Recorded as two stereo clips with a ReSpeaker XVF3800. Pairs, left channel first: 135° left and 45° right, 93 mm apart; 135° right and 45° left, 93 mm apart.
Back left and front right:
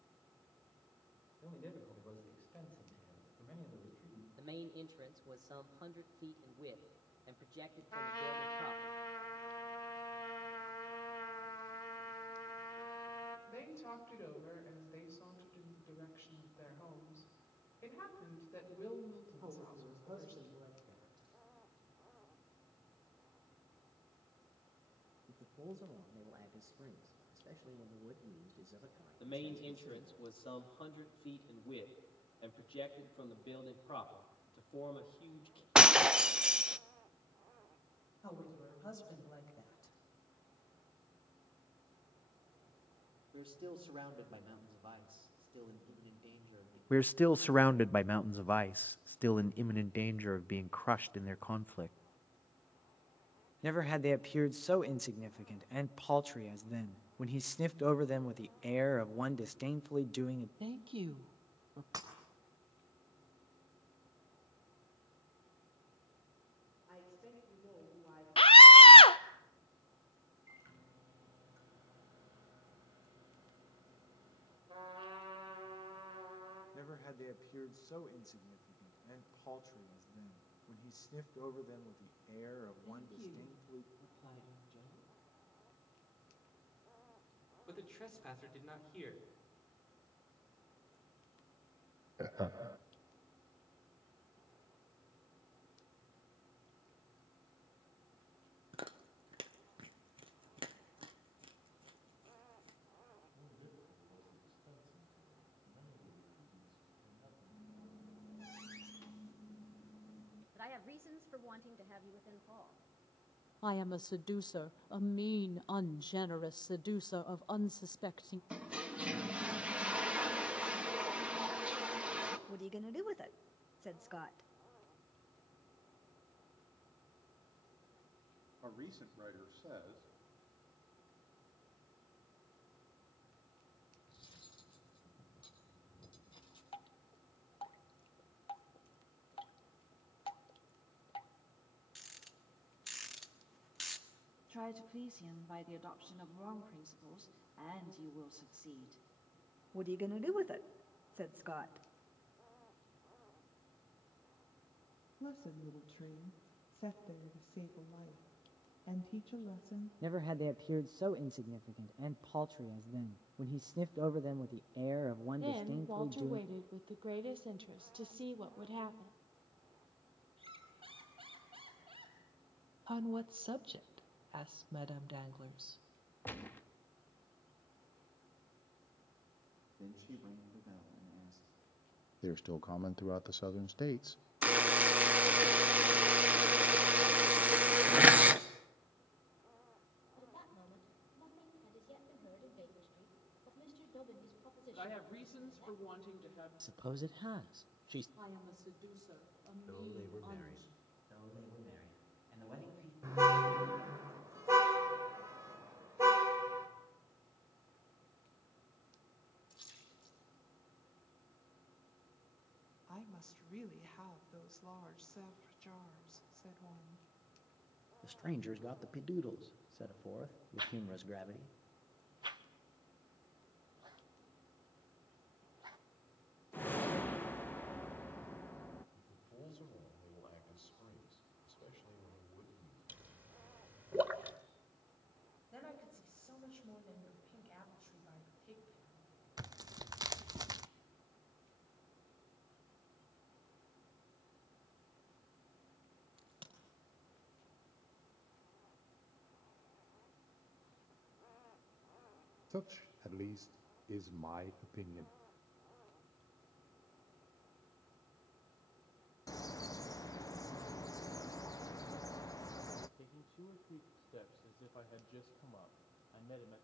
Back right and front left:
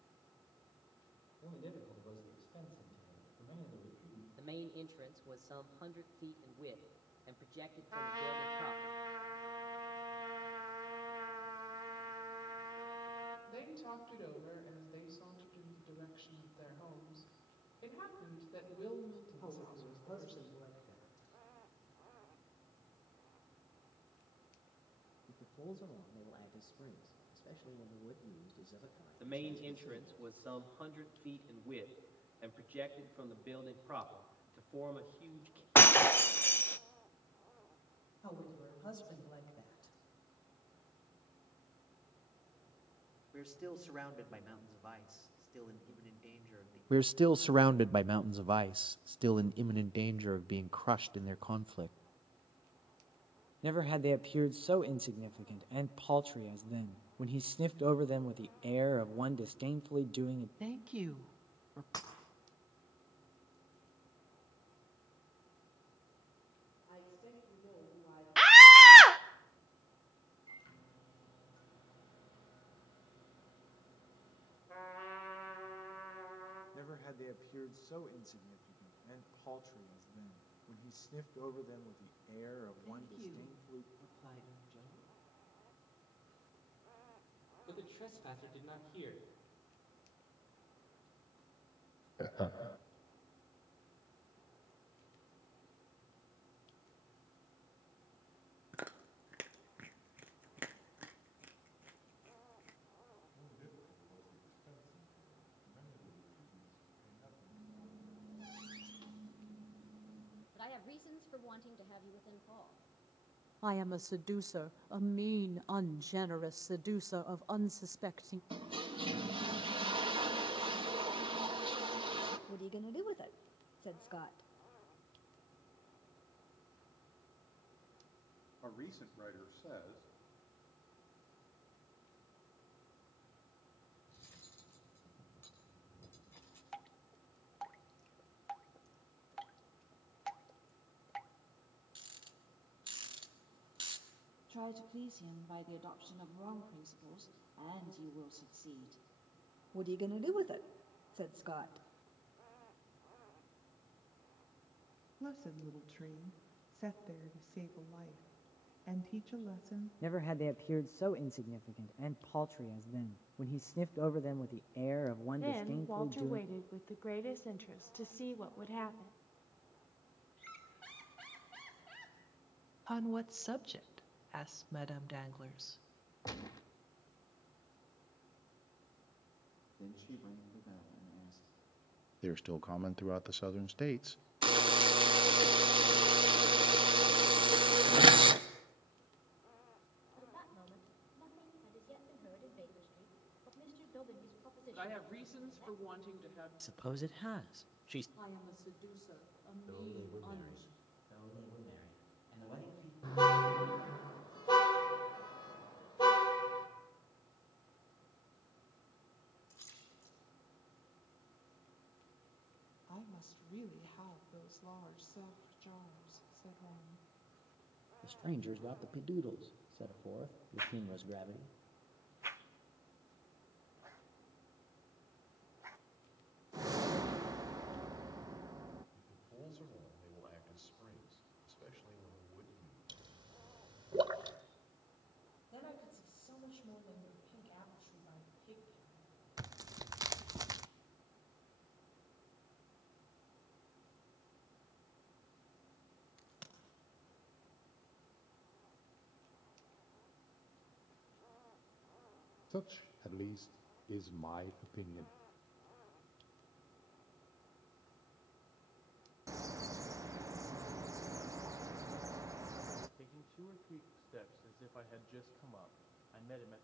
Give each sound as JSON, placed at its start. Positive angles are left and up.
{"t": 1.4, "sound": "a man speaking", "azimuth_deg": -155, "distance_m": 7.5}
{"t": 4.4, "sound": "a man speaking", "azimuth_deg": 0, "distance_m": 1.6}
{"t": 7.9, "sound": "a trumpet", "azimuth_deg": 90, "distance_m": 4.5}
{"t": 13.5, "sound": "a woman speaking", "azimuth_deg": -165, "distance_m": 8.5}
{"t": 19.4, "sound": "a woman speaking", "azimuth_deg": -85, "distance_m": 6.5}
{"t": 25.3, "sound": "a man speaking", "azimuth_deg": -100, "distance_m": 2.5}
{"t": 29.2, "sound": "a man speaking", "azimuth_deg": 115, "distance_m": 3.5}
{"t": 35.8, "sound": "breaking glass", "azimuth_deg": -115, "distance_m": 0.8}
{"t": 38.2, "sound": "a woman speaking", "azimuth_deg": -175, "distance_m": 9.5}
{"t": 43.3, "sound": "a man speaking", "azimuth_deg": -40, "distance_m": 4.0}
{"t": 46.9, "sound": "a man speaking", "azimuth_deg": 65, "distance_m": 0.5}
{"t": 53.6, "sound": "a man speaking", "azimuth_deg": 45, "distance_m": 0.8}
{"t": 60.6, "sound": "a woman speaking", "azimuth_deg": -30, "distance_m": 1.1}
{"t": 61.9, "sound": "breaking glass", "azimuth_deg": -95, "distance_m": 4.0}
{"t": 66.9, "sound": "a woman speaking", "azimuth_deg": -130, "distance_m": 7.0}
{"t": 68.4, "sound": "a scream", "azimuth_deg": 130, "distance_m": 0.6}
{"t": 70.5, "sound": "a microwave", "azimuth_deg": -105, "distance_m": 9.0}
{"t": 74.7, "sound": "a trumpet", "azimuth_deg": -70, "distance_m": 8.5}
{"t": 76.7, "sound": "a man speaking", "azimuth_deg": 180, "distance_m": 1.9}
{"t": 82.8, "sound": "a woman speaking", "azimuth_deg": 155, "distance_m": 5.0}
{"t": 87.7, "sound": "a man speaking", "azimuth_deg": -145, "distance_m": 5.5}
{"t": 92.2, "sound": "laughter", "azimuth_deg": -95, "distance_m": 0.8}
{"t": 98.7, "sound": "chewing", "azimuth_deg": -25, "distance_m": 1.0}
{"t": 103.3, "sound": "a man speaking", "azimuth_deg": -70, "distance_m": 8.5}
{"t": 107.5, "sound": "a squeak", "azimuth_deg": 80, "distance_m": 2.5}
{"t": 110.5, "sound": "a woman speaking", "azimuth_deg": -110, "distance_m": 1.8}
{"t": 113.6, "sound": "a woman speaking", "azimuth_deg": 95, "distance_m": 0.5}
{"t": 118.5, "sound": "a toilet flushing", "azimuth_deg": 30, "distance_m": 2.0}
{"t": 122.5, "sound": "a woman speaking", "azimuth_deg": -130, "distance_m": 1.2}
{"t": 128.6, "sound": "a man speaking", "azimuth_deg": -90, "distance_m": 3.0}
{"t": 134.1, "sound": "cutlery clinking", "azimuth_deg": 160, "distance_m": 5.0}
{"t": 136.7, "sound": "dripping", "azimuth_deg": 140, "distance_m": 0.7}
{"t": 141.9, "sound": "a rattle", "azimuth_deg": 45, "distance_m": 2.0}
{"t": 144.5, "sound": "a woman speaking", "azimuth_deg": 40, "distance_m": 2.5}
{"t": 149.7, "sound": "a woman speaking", "azimuth_deg": 25, "distance_m": 1.8}
{"t": 155.2, "sound": "a woman speaking", "azimuth_deg": 135, "distance_m": 2.5}
{"t": 160.0, "sound": "a man speaking", "azimuth_deg": -75, "distance_m": 0.5}
{"t": 165.4, "sound": "a woman speaking", "azimuth_deg": -70, "distance_m": 1.6}
{"t": 170.4, "sound": "a squeak", "azimuth_deg": -60, "distance_m": 6.5}
{"t": 172.9, "sound": "a woman speaking", "azimuth_deg": -45, "distance_m": 1.3}
{"t": 176.2, "sound": "a gunshot", "azimuth_deg": -165, "distance_m": 1.4}
{"t": 179.8, "sound": "a man speaking", "azimuth_deg": -95, "distance_m": 3.5}
{"t": 182.2, "sound": "a man speaking", "azimuth_deg": 140, "distance_m": 0.6}
{"t": 184.4, "sound": "a buzzer", "azimuth_deg": 25, "distance_m": 1.0}
{"t": 190.2, "sound": "a woman speaking", "azimuth_deg": 155, "distance_m": 6.5}
{"t": 194.7, "sound": "a woman speaking", "azimuth_deg": 135, "distance_m": 4.5}
{"t": 196.6, "sound": "a man speaking", "azimuth_deg": -45, "distance_m": 0.8}
{"t": 198.2, "sound": "a woman speaking", "azimuth_deg": -95, "distance_m": 4.0}
{"t": 199.7, "sound": "a man speaking", "azimuth_deg": 70, "distance_m": 4.0}
{"t": 201.1, "sound": "a man speaking", "azimuth_deg": -115, "distance_m": 9.5}
{"t": 203.0, "sound": "a car horn", "azimuth_deg": -100, "distance_m": 4.0}
{"t": 209.5, "sound": "a splash", "azimuth_deg": 165, "distance_m": 9.0}
{"t": 212.9, "sound": "a woman speaking", "azimuth_deg": -140, "distance_m": 2.5}
{"t": 218.0, "sound": "a man speaking", "azimuth_deg": 45, "distance_m": 1.8}
{"t": 220.6, "sound": "a whoosh", "azimuth_deg": -10, "distance_m": 0.9}
{"t": 226.5, "sound": "a whoosh", "azimuth_deg": 70, "distance_m": 1.0}
{"t": 228.9, "sound": "a man speaking", "azimuth_deg": 140, "distance_m": 6.0}
{"t": 232.9, "sound": "a pop", "azimuth_deg": 25, "distance_m": 3.0}
{"t": 235.5, "sound": "a woman speaking", "azimuth_deg": -145, "distance_m": 8.0}
{"t": 239.4, "sound": "tearing paper", "azimuth_deg": 0, "distance_m": 0.6}
{"t": 246.2, "sound": "a crack", "azimuth_deg": -55, "distance_m": 5.0}
{"t": 252.5, "sound": "a man speaking", "azimuth_deg": -95, "distance_m": 0.8}
{"t": 259.3, "sound": "a bird", "azimuth_deg": 90, "distance_m": 0.7}
{"t": 263.0, "sound": "a man speaking", "azimuth_deg": 145, "distance_m": 1.6}